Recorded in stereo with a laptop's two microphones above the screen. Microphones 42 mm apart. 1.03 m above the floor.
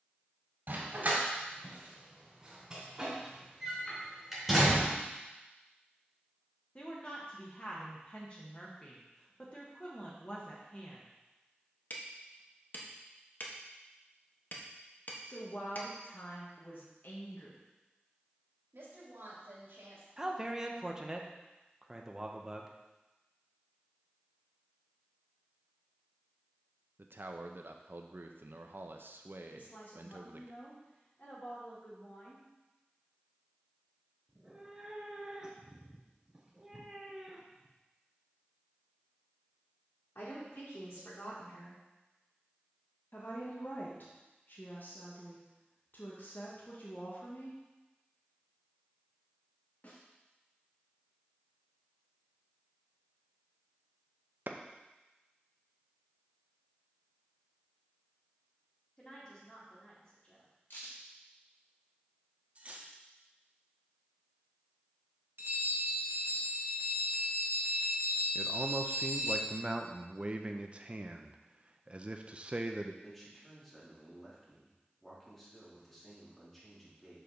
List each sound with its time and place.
0.7 s a dog barking: 50° right (ahead or behind), 2.0 m; by 5.0 s 5° left (ahead or behind), 4 m
6.8 s a woman speaking: 30° left (ahead or behind), 0.8 m
11.9 s hammering: 50° left (ahead or behind), 1.1 m
15.3 s a woman speaking: 55° left (ahead or behind), 1.2 m
18.7 s a woman speaking: 80° right, 1.8 m
20.2 s a man speaking: 15° right (ahead or behind), 0.8 m
27.0 s a man speaking: 65° right (ahead or behind), 0.5 m
29.5 s a woman speaking: 60° left (ahead or behind), 3 m
34.3 s a cat meowing: 15° right (ahead or behind), 1.4 m
40.1 s a woman speaking: 70° left (ahead or behind), 3 m
43.1 s a woman speaking: 55° left (ahead or behind), 1.3 m
49.8 s a snare drum: 45° left (ahead or behind), 1.7 m
54.5 s a clap: 55° right (ahead or behind), 0.7 m
59.0 s a woman speaking: 30° left (ahead or behind), 1.7 m
60.7 s a crack: 75° left (ahead or behind), 2 m
62.5 s cutlery clinking: 35° right (ahead or behind), 0.9 m
65.4 s a bell: 75° right (ahead or behind), 1.1 m
68.3 s a man speaking: 30° right (ahead or behind), 0.6 m
73.0 s a man speaking: 5° left (ahead or behind), 2.5 m